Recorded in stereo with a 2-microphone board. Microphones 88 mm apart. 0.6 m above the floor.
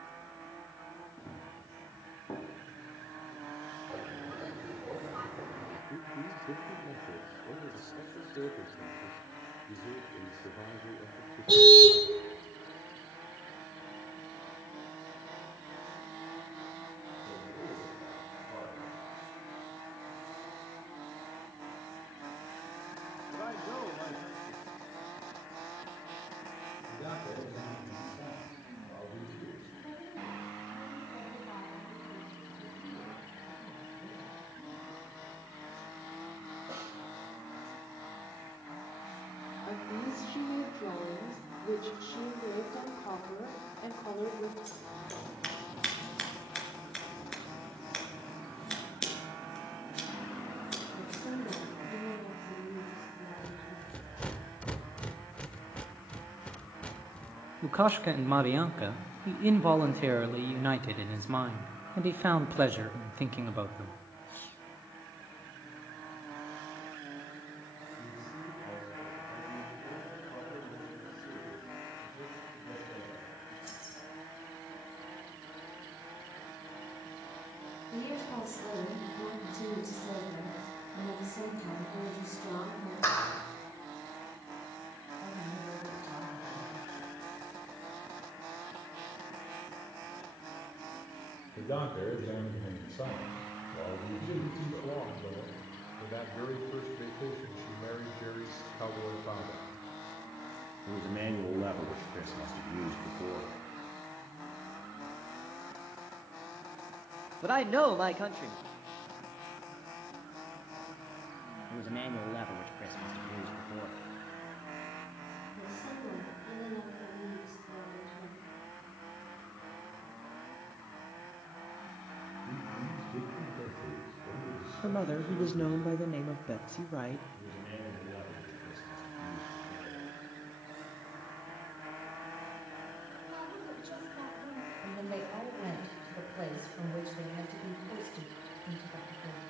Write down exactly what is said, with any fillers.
These different methods, under the special circumstances, result in the survival of the fittest. But I know my country. Exactly. All these years. Of these she made drawings, which she engraved on copper and colored with Estando, como las semillas la original. Lukashka and Marianka he involuntarily united in his mind, and he found pleasure in thinking about them. The years passed slowly. One continued to sail there, and at the same time he was a strong, healthy boy. The doctor examined him in silence while he didn't teach long, though. In that very first vacation, she married Jerry's cowboy father. There was a manual lever which Chris must have used before. But I know my country. There was a manual lever which Chris must have used before. Pensando en el apocalipsis la original. These different methods under the Her mother, who was known by the name of Betsy Wright, there was a manual lever which Chris must have used before. How was it just that once? And then they all went to the place from which they had to be hoisted into the Pagoda.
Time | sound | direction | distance
1.2 | running footsteps | 30° left (ahead or behind) | 3.5 m
3.9 | a bird | 15° right (ahead or behind) | 0.9 m
5.9 | a man speaking | 40° left (ahead or behind) | 1.0 m
11.5 | a car horn | 50° right (ahead or behind) | 2.5 m
17.2 | a man speaking | 25° left (ahead or behind) | 6 m
23.3 | a man speaking | 25° left (ahead or behind) | 0.9 m
26.9 | a man speaking | 55° left (ahead or behind) | 8 m
29.8 | a woman speaking | 25° left (ahead or behind) | 4 m
36.7 | a snare drum | 30° right (ahead or behind) | 2.5 m
39.7 | a woman speaking | 55° left (ahead or behind) | 1.8 m
44.7 | scissors | 10° left (ahead or behind) | 4.5 m
50.9 | a woman speaking | 50° left (ahead or behind) | 9 m
53.4 | a rattle | 15° left (ahead or behind) | 0.7 m
57.6 | a man speaking | 20° right (ahead or behind) | 0.6 m
64.3 | whispering | 25° left (ahead or behind) | 0.6 m
68.0 | a man speaking | 50° left (ahead or behind) | 4.5 m
73.7 | keys jangling | 10° right (ahead or behind) | 9 m
77.9 | a woman speaking | 35° left (ahead or behind) | 6 m
83.0 | a clap | 30° left (ahead or behind) | 3 m
85.2 | a woman speaking | 25° right (ahead or behind) | 5 m
91.6 | a man speaking | 40° left (ahead or behind) | 2 m
94.2 | a man speaking | 40° left (ahead or behind) | 2.5 m
100.9 | a man speaking | 25° right (ahead or behind) | 1.1 m
107.4 | a man speaking | 15° right (ahead or behind) | 0.7 m
111.7 | a man speaking | 20° left (ahead or behind) | 0.7 m
115.5 | a woman speaking | 50° left (ahead or behind) | 7 m
122.5 | a man speaking | 10° right (ahead or behind) | 2.5 m
124.8 | a woman speaking | 15° left (ahead or behind) | 0.6 m
127.3 | a man speaking | 5° right (ahead or behind) | 3.5 m
133.3 | a woman speaking | 70° right (ahead or behind) | 2.5 m
134.8 | a woman speaking | 20° right (ahead or behind) | 4 m